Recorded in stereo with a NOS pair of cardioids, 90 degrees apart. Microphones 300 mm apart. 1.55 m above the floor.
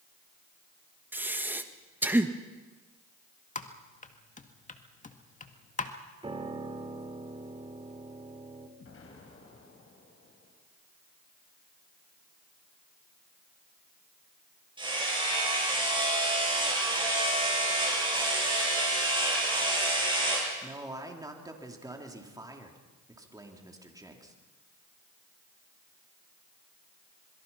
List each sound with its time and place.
1.1 s breathing: 5° right, 1.4 m
3.5 s typing on a keyboard: 25° left, 1.9 m
6.2 s a piano: 20° right, 3 m
8.8 s an explosion: 45° left, 5 m
14.8 s hammering: 15° right, 9 m
20.6 s a man speaking: 10° right, 4 m